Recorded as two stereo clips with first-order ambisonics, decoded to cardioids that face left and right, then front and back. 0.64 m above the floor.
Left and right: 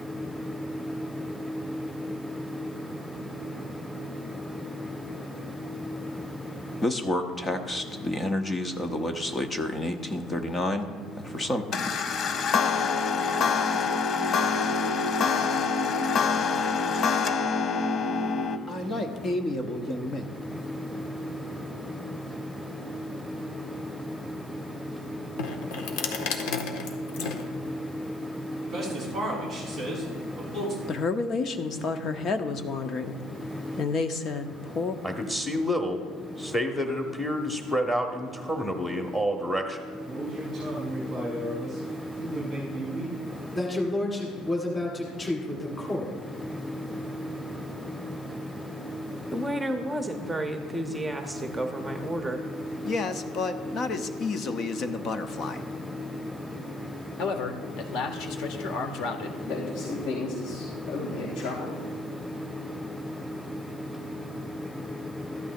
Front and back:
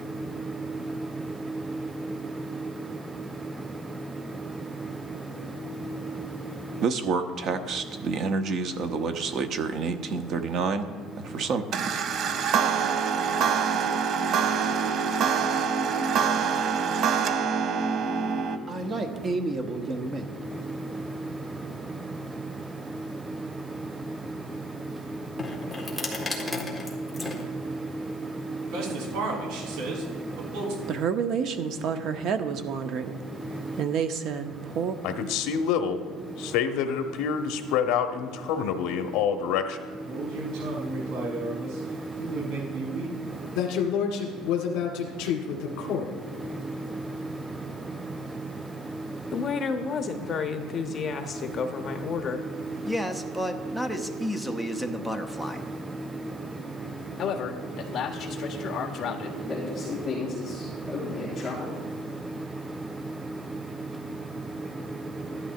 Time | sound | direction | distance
6.8 | a man speaking | 160° left | 0.8 m
11.7 | a chime | 140° left | 0.6 m
18.7 | a man speaking | 140° left | 0.9 m
25.4 | dripping | 90° left | 1.6 m
28.7 | a man speaking | straight behind | 6 m
30.9 | a woman speaking | 145° left | 0.8 m
35.0 | a man speaking | 5° left | 1.1 m
40.0 | a man speaking | 155° right | 6 m
43.5 | a man speaking | 10° left | 1.8 m
49.3 | a woman speaking | 15° right | 0.9 m
52.9 | a man speaking | 95° left | 0.7 m
57.2 | a man speaking | 55° left | 1.5 m
59.5 | a man speaking | 80° left | 3 m